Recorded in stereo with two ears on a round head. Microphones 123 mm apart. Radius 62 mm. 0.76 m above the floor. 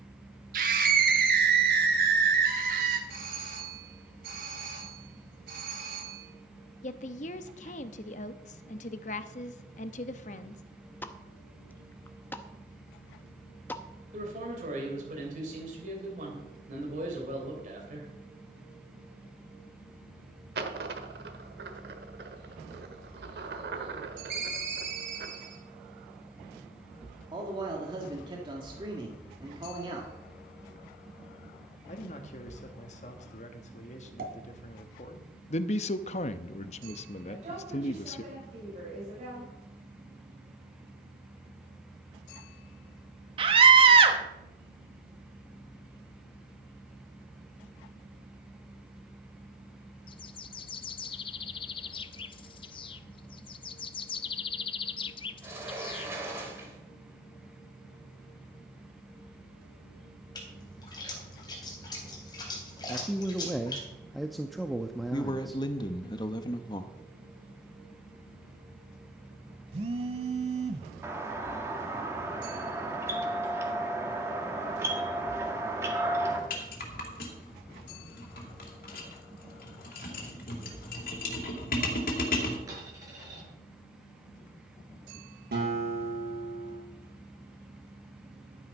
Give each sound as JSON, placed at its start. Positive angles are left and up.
{"t": 0.5, "sound": "a scream", "side_deg": -60, "distance_m": 1.5}
{"t": 3.1, "sound": "a doorbell", "side_deg": -80, "distance_m": 5.5}
{"t": 6.8, "sound": "a woman speaking", "side_deg": 55, "distance_m": 0.8}
{"t": 11.0, "sound": "a pop", "side_deg": 15, "distance_m": 0.7}
{"t": 14.1, "sound": "a man speaking", "side_deg": -60, "distance_m": 3.0}
{"t": 20.6, "sound": "a dropped coin", "side_deg": -80, "distance_m": 1.3}
{"t": 24.3, "sound": "a ringtone", "side_deg": -75, "distance_m": 3.0}
{"t": 27.3, "sound": "a man speaking", "side_deg": -35, "distance_m": 1.8}
{"t": 31.9, "sound": "a man speaking", "side_deg": 55, "distance_m": 1.5}
{"t": 34.2, "sound": "a pop", "side_deg": -70, "distance_m": 2.5}
{"t": 35.5, "sound": "a man speaking", "side_deg": 50, "distance_m": 0.6}
{"t": 37.2, "sound": "a woman speaking", "side_deg": -55, "distance_m": 4.5}
{"t": 43.4, "sound": "a scream", "side_deg": -35, "distance_m": 1.3}
{"t": 50.1, "sound": "a bird", "side_deg": 35, "distance_m": 0.5}
{"t": 55.4, "sound": "a sliding door", "side_deg": -20, "distance_m": 3.0}
{"t": 60.4, "sound": "a splash", "side_deg": 30, "distance_m": 4.0}
{"t": 62.9, "sound": "a man speaking", "side_deg": 0, "distance_m": 0.6}
{"t": 65.1, "sound": "a man speaking", "side_deg": 30, "distance_m": 0.8}
{"t": 69.7, "sound": "a phone buzzing", "side_deg": -45, "distance_m": 0.9}
{"t": 71.0, "sound": "a doorbell", "side_deg": -20, "distance_m": 1.8}
{"t": 76.5, "sound": "a rattle", "side_deg": 70, "distance_m": 2.5}
{"t": 82.7, "sound": "a dropped coin", "side_deg": -25, "distance_m": 6.0}
{"t": 85.5, "sound": "a guitar", "side_deg": -85, "distance_m": 6.5}